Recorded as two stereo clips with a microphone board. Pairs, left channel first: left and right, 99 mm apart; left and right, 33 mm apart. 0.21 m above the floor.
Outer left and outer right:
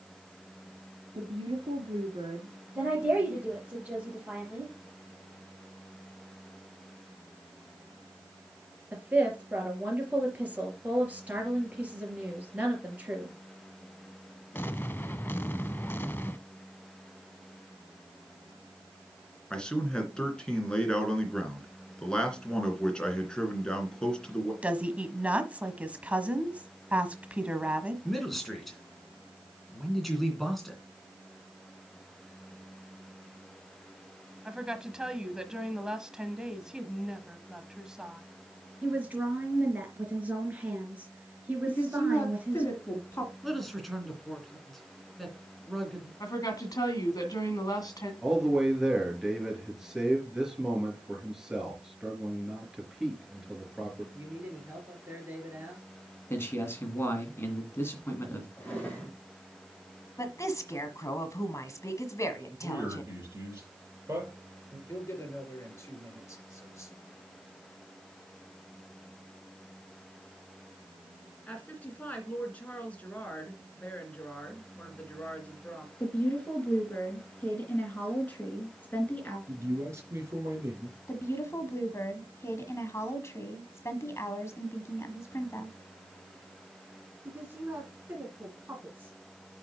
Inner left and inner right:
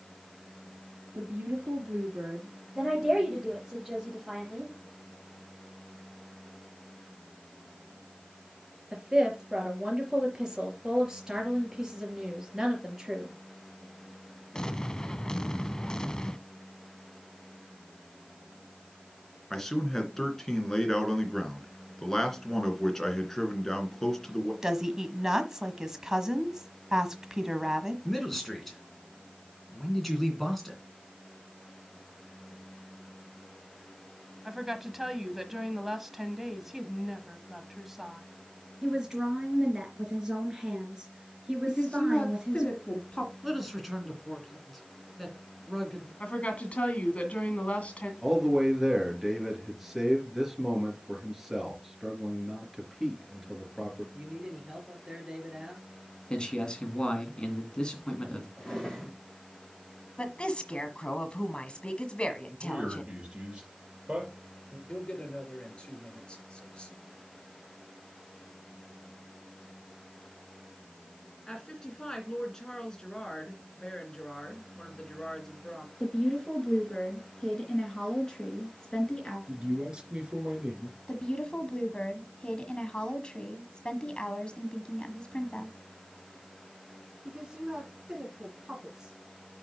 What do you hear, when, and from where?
1.1 s a woman speaking: 60° right (ahead or behind), 3 m
2.8 s a woman speaking: 15° right (ahead or behind), 4 m
8.9 s a woman speaking: 15° right (ahead or behind), 3.5 m
14.5 s an explosion: 20° left (ahead or behind), 0.5 m
19.5 s a man speaking: 10° left (ahead or behind), 2 m
24.6 s a woman speaking: 15° right (ahead or behind), 1.1 m
28.1 s a man speaking: centre (ahead or behind), 3 m
34.5 s a woman speaking: 5° right (ahead or behind), 1.0 m
38.8 s a woman speaking: 15° right (ahead or behind), 3.5 m
41.7 s a woman speaking: 25° left (ahead or behind), 2.5 m
43.4 s a man speaking: centre (ahead or behind), 2.5 m
46.2 s a woman speaking: 40° left (ahead or behind), 2 m
48.2 s a man speaking: 5° right (ahead or behind), 3.5 m
54.1 s a man speaking: 20° right (ahead or behind), 4.5 m
56.3 s a man speaking: 25° left (ahead or behind), 2 m
58.6 s a drawer: 15° left (ahead or behind), 3.5 m
60.2 s a woman speaking: 30° left (ahead or behind), 1.3 m
62.6 s a man speaking: 30° right (ahead or behind), 5 m
64.9 s a man speaking: 30° left (ahead or behind), 3.5 m
71.5 s a woman speaking: 15° left (ahead or behind), 2.5 m
76.0 s a woman speaking: 20° left (ahead or behind), 3.5 m
79.5 s a man speaking: 30° right (ahead or behind), 3 m
81.1 s a woman speaking: 30° left (ahead or behind), 1.4 m
87.2 s a woman speaking: 20° right (ahead or behind), 1.8 m